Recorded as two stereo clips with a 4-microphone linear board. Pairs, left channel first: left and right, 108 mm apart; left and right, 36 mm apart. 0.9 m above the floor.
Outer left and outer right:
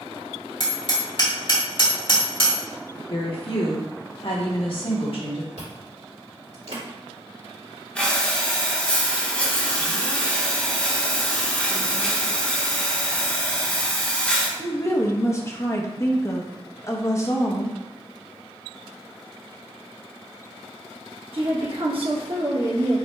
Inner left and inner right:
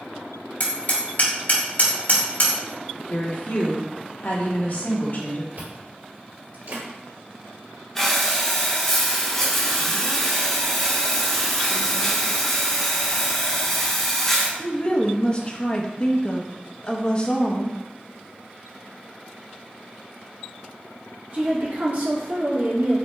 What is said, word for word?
Very few had even a single change of I really must try to think of, of us all. You had become so thoroughly in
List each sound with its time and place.
0.6 s hammering: 50° left (ahead or behind), 2.0 m
3.1 s a woman speaking: 60° left (ahead or behind), 1.2 m
5.6 s chewing: 75° right (ahead or behind), 2 m
8.0 s breathing: 10° left (ahead or behind), 0.9 m
14.6 s a woman speaking: 30° left (ahead or behind), 0.7 m
21.3 s a woman speaking: 55° right (ahead or behind), 1.2 m